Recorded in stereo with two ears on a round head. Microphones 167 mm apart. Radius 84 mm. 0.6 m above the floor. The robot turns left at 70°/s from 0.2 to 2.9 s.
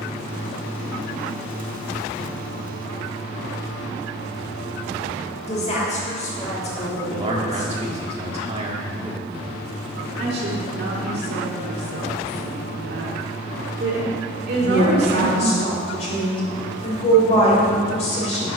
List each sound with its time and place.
5.5 s a woman speaking: 35° left (ahead or behind), 1.4 m
7.1 s a man speaking: 35° right (ahead or behind), 1.4 m
10.2 s a woman speaking: 60° right (ahead or behind), 1.7 m
14.6 s a woman speaking: 35° left (ahead or behind), 2.5 m